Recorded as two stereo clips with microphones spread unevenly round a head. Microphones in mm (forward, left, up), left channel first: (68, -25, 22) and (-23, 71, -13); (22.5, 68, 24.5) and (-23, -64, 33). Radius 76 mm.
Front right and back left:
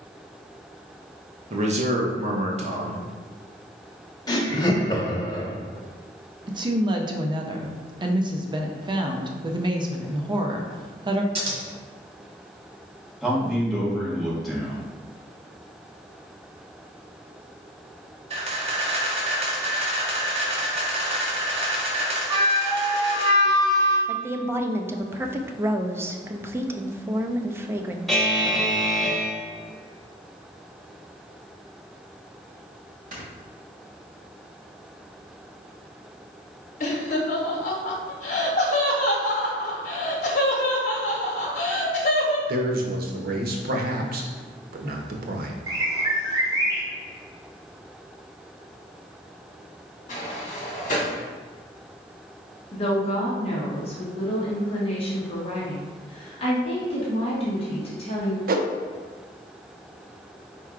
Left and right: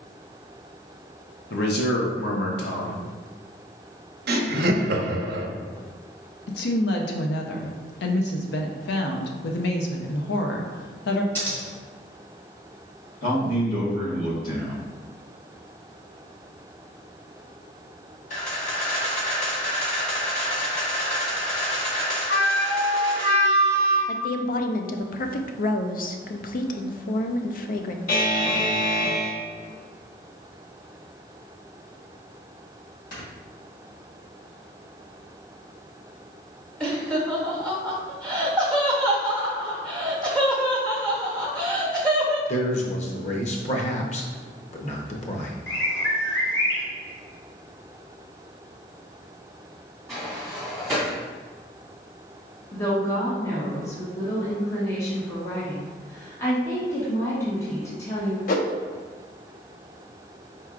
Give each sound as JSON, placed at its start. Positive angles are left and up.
{"t": 1.5, "sound": "a man speaking", "azimuth_deg": 90, "distance_m": 0.8}
{"t": 4.3, "sound": "laughter", "azimuth_deg": -120, "distance_m": 0.9}
{"t": 6.5, "sound": "a woman speaking", "azimuth_deg": 75, "distance_m": 0.6}
{"t": 11.3, "sound": "scissors", "azimuth_deg": 140, "distance_m": 1.1}
{"t": 13.2, "sound": "a man speaking", "azimuth_deg": 40, "distance_m": 1.9}
{"t": 18.3, "sound": "a camera shutter", "azimuth_deg": 95, "distance_m": 1.3}
{"t": 22.3, "sound": "a flute", "azimuth_deg": 70, "distance_m": 1.5}
{"t": 24.1, "sound": "a woman speaking", "azimuth_deg": 70, "distance_m": 0.5}
{"t": 28.1, "sound": "a buzzer", "azimuth_deg": 45, "distance_m": 1.0}
{"t": 33.1, "sound": "snoring", "azimuth_deg": 100, "distance_m": 1.7}
{"t": 36.8, "sound": "laughter", "azimuth_deg": -10, "distance_m": 1.4}
{"t": 42.5, "sound": "a man speaking", "azimuth_deg": 115, "distance_m": 0.9}
{"t": 45.7, "sound": "a bird", "azimuth_deg": 65, "distance_m": 1.3}
{"t": 50.1, "sound": "a sliding door", "azimuth_deg": -20, "distance_m": 1.9}
{"t": 52.7, "sound": "a woman speaking", "azimuth_deg": 0, "distance_m": 1.1}
{"t": 58.5, "sound": "a whoosh", "azimuth_deg": 110, "distance_m": 0.6}